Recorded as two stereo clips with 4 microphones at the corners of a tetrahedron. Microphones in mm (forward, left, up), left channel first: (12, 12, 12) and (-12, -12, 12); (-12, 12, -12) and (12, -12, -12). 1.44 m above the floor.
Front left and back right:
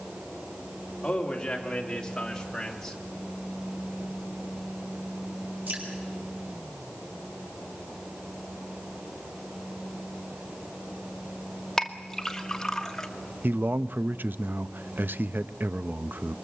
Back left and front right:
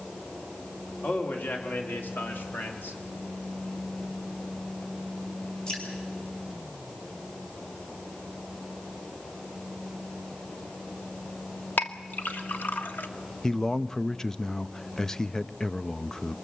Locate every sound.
1.0 s a man speaking: 110° left, 4 m; by 3.0 s 125° left, 2.5 m
5.7 s dripping: 155° right, 7 m
11.8 s a clink: 120° left, 1.5 m
13.4 s a man speaking: 150° right, 0.6 m